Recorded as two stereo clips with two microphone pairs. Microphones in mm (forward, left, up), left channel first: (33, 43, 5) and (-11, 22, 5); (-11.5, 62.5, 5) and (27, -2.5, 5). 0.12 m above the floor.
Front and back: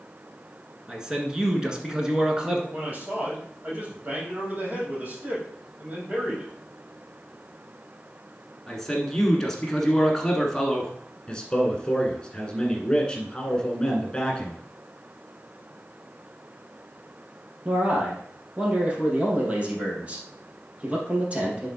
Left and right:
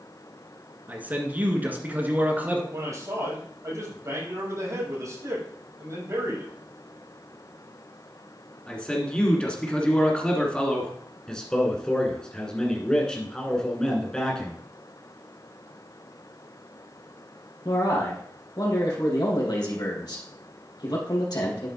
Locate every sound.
0.9 s a man speaking: 95° right, 1.7 m
2.7 s a man speaking: 100° right, 5 m
8.7 s a man speaking: 85° left, 1.7 m
11.3 s a man speaking: 60° left, 1.8 m
17.6 s a man speaking: 140° left, 3.5 m